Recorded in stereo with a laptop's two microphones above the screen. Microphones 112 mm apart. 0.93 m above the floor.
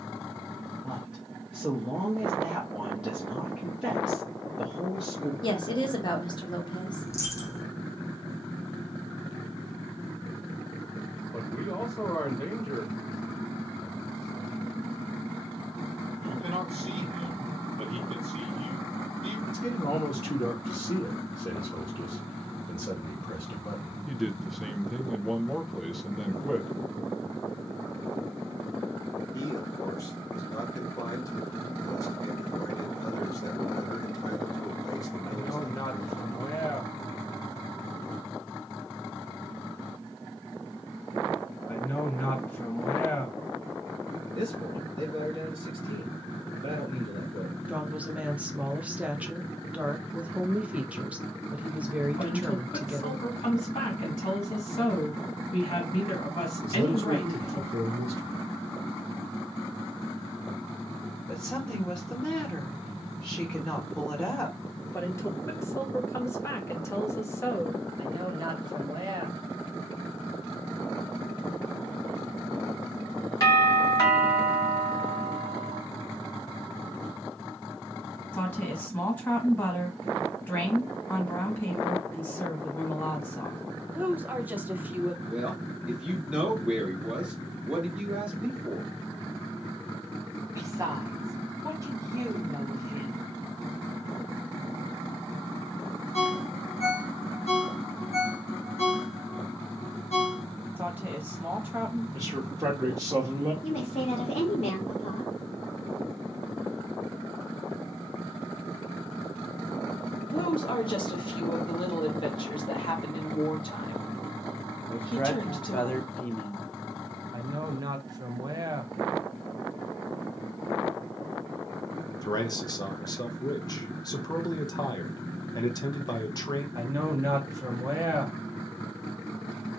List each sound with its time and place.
0.8 s a woman speaking: 10° right (ahead or behind), 0.7 m
5.4 s a woman speaking: 40° left (ahead or behind), 0.7 m
7.0 s a dropped coin: 30° left (ahead or behind), 1.1 m
11.3 s a man speaking: 15° left (ahead or behind), 1.5 m
16.2 s a man speaking: 60° right (ahead or behind), 1.4 m
19.5 s a man speaking: 35° left (ahead or behind), 0.9 m
24.1 s a man speaking: centre (ahead or behind), 0.5 m
29.3 s a man speaking: 30° left (ahead or behind), 0.7 m
35.2 s a man speaking: 35° left (ahead or behind), 0.8 m
41.7 s a man speaking: 20° left (ahead or behind), 1.6 m
44.3 s a man speaking: 45° right (ahead or behind), 1.6 m
47.7 s a woman speaking: 10° right (ahead or behind), 0.8 m
52.2 s a woman speaking: 55° left (ahead or behind), 1.5 m
56.6 s a man speaking: 55° right (ahead or behind), 0.9 m
61.3 s a woman speaking: 10° left (ahead or behind), 1.3 m
64.9 s a woman speaking: 25° left (ahead or behind), 0.7 m
68.0 s a man speaking: 40° right (ahead or behind), 1.0 m
73.4 s a doorbell: 30° left (ahead or behind), 1.3 m
78.3 s a woman speaking: 15° left (ahead or behind), 1.7 m
83.9 s a woman speaking: 15° right (ahead or behind), 0.6 m
85.3 s a man speaking: 10° right (ahead or behind), 1.4 m
90.5 s a woman speaking: 30° right (ahead or behind), 1.0 m
96.1 s a ringtone: 75° left (ahead or behind), 0.7 m
100.8 s a woman speaking: 15° right (ahead or behind), 1.3 m
102.1 s a man speaking: 30° right (ahead or behind), 1.0 m
103.6 s a woman speaking: 75° left (ahead or behind), 1.0 m
110.3 s a woman speaking: 45° left (ahead or behind), 0.8 m
114.9 s a man speaking: 15° left (ahead or behind), 0.6 m
117.3 s a man speaking: 35° right (ahead or behind), 0.6 m
122.2 s a man speaking: 35° left (ahead or behind), 0.5 m
126.8 s a man speaking: 30° right (ahead or behind), 1.1 m